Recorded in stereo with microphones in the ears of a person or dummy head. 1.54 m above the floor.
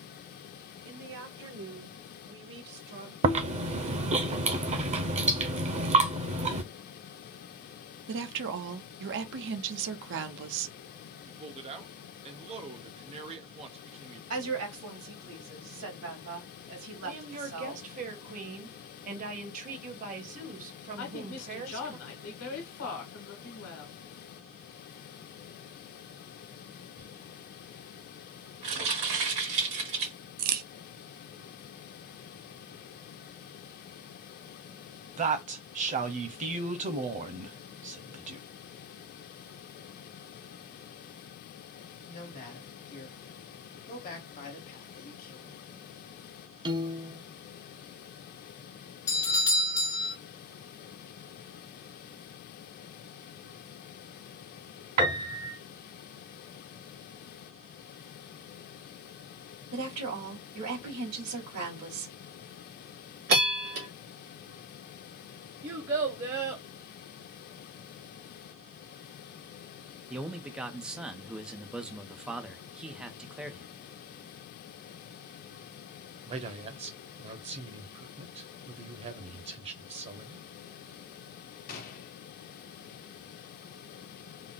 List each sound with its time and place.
0.8 s a woman speaking: 50° right (ahead or behind), 1.0 m; by 3.1 s 55° right (ahead or behind), 1.7 m
3.2 s chewing: 35° right (ahead or behind), 0.5 m
8.1 s a woman speaking: 65° right (ahead or behind), 0.8 m
11.2 s a man speaking: 35° right (ahead or behind), 1.0 m
14.3 s a woman speaking: 80° right, 1.9 m
17.0 s a woman speaking: 45° right (ahead or behind), 1.3 m
21.0 s a woman speaking: 85° left, 1.2 m
27.0 s crumpling: 55° right (ahead or behind), 2 m
30.4 s a crack: 50° right (ahead or behind), 0.5 m
35.2 s a woman speaking: 35° right (ahead or behind), 0.7 m
42.0 s a man speaking: 50° left (ahead or behind), 1.3 m
46.6 s a piano: 20° right (ahead or behind), 0.6 m
49.1 s a doorbell: 20° left (ahead or behind), 1.0 m
55.0 s a piano: 55° right (ahead or behind), 2.5 m
59.7 s a woman speaking: 85° right, 1.8 m
63.3 s a bell: 70° right (ahead or behind), 1.7 m
65.6 s a child speaking: 20° right (ahead or behind), 0.5 m
70.1 s a man speaking: 10° right (ahead or behind), 0.6 m
76.3 s a man speaking: 35° right (ahead or behind), 0.6 m
81.7 s a gunshot: 50° left (ahead or behind), 1.1 m